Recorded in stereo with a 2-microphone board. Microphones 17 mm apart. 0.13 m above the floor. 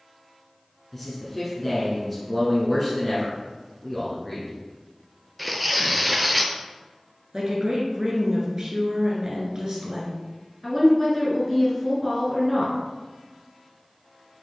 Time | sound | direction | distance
0.9 | a man speaking | 10° left (ahead or behind) | 1.3 m
5.4 | tearing paper | 10° right (ahead or behind) | 0.5 m
7.3 | a woman speaking | 35° right (ahead or behind) | 1.5 m
10.6 | a woman speaking | 5° right (ahead or behind) | 1.9 m